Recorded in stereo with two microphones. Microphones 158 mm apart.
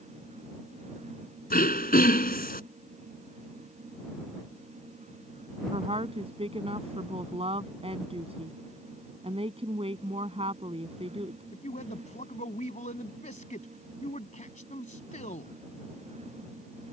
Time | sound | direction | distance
1.5 | throat clearing | 70° left (ahead or behind) | ?
5.7 | a woman speaking | 40° right (ahead or behind) | ?
11.5 | a man speaking | 55° left (ahead or behind) | ?